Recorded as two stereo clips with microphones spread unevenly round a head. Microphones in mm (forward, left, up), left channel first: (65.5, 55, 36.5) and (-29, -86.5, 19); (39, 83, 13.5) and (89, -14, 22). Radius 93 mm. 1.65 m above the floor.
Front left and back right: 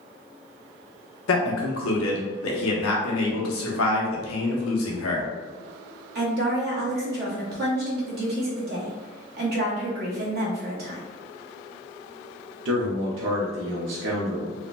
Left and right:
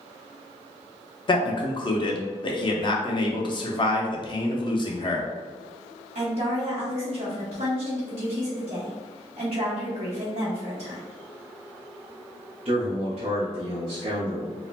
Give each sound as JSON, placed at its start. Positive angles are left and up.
{"t": 1.3, "sound": "a man speaking", "azimuth_deg": 70, "distance_m": 0.8}
{"t": 6.2, "sound": "a woman speaking", "azimuth_deg": -95, "distance_m": 1.1}
{"t": 12.7, "sound": "a man speaking", "azimuth_deg": -120, "distance_m": 0.7}